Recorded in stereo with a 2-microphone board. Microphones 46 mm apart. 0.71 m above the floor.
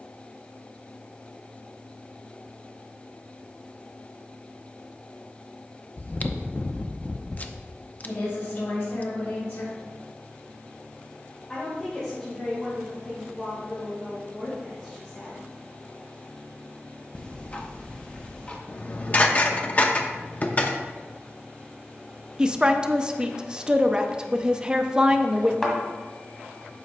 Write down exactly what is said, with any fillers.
It is a story Sarah would answer. I don't think it's such a very wonderful thing to rob little yellow orphans, she said. He sprang to his feet, stood erect, with his hair flying in the wind.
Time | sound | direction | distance
6.0 | chewing | 35° left (ahead or behind) | 0.5 m
8.0 | a woman speaking | 55° left (ahead or behind) | 3 m
11.5 | a woman speaking | 10° left (ahead or behind) | 3.5 m
17.1 | ticking | 30° left (ahead or behind) | 0.9 m
18.7 | dishes clattering | 35° left (ahead or behind) | 0.7 m
22.4 | a woman speaking | 20° right (ahead or behind) | 0.5 m
25.6 | a thud | 10° left (ahead or behind) | 1.8 m